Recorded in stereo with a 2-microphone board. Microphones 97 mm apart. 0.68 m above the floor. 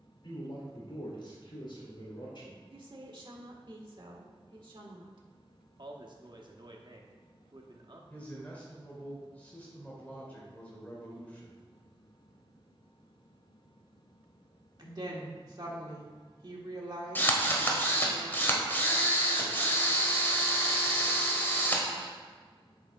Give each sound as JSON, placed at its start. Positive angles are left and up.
{"t": 0.2, "sound": "a man speaking", "side_deg": 55, "distance_m": 3.0}
{"t": 2.7, "sound": "a woman speaking", "side_deg": -55, "distance_m": 1.8}
{"t": 5.8, "sound": "a man speaking", "side_deg": -50, "distance_m": 1.1}
{"t": 8.1, "sound": "a man speaking", "side_deg": 15, "distance_m": 2.0}
{"t": 14.8, "sound": "a woman speaking", "side_deg": -45, "distance_m": 1.7}
{"t": 17.1, "sound": "a drill", "side_deg": 20, "distance_m": 1.4}